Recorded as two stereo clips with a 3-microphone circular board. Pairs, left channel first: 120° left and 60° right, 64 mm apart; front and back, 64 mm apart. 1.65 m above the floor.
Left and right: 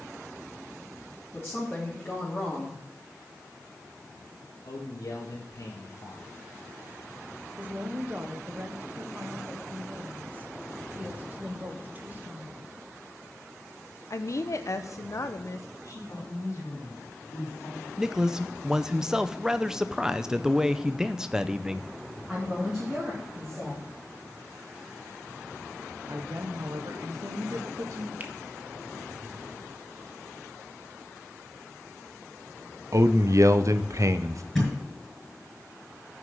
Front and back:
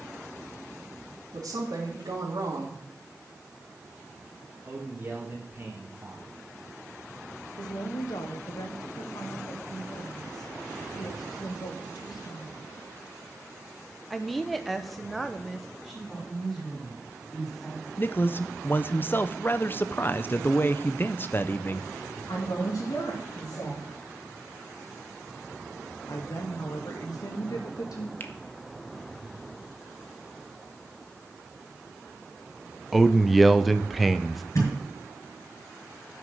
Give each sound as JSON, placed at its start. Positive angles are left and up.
{"t": 1.3, "sound": "a woman speaking", "azimuth_deg": -175, "distance_m": 3.0}
{"t": 4.7, "sound": "a man speaking", "azimuth_deg": 120, "distance_m": 2.0}
{"t": 7.6, "sound": "a woman speaking", "azimuth_deg": 0, "distance_m": 1.3}
{"t": 14.1, "sound": "a woman speaking", "azimuth_deg": 90, "distance_m": 0.9}
{"t": 15.8, "sound": "a woman speaking", "azimuth_deg": 85, "distance_m": 5.0}
{"t": 18.0, "sound": "a man speaking", "azimuth_deg": 10, "distance_m": 0.5}
{"t": 22.3, "sound": "a woman speaking", "azimuth_deg": 20, "distance_m": 2.5}
{"t": 26.1, "sound": "a woman speaking", "azimuth_deg": -25, "distance_m": 1.0}
{"t": 28.2, "sound": "a finger snap", "azimuth_deg": -25, "distance_m": 0.8}
{"t": 32.9, "sound": "a man speaking", "azimuth_deg": -90, "distance_m": 0.5}
{"t": 34.5, "sound": "a thud", "azimuth_deg": 35, "distance_m": 5.5}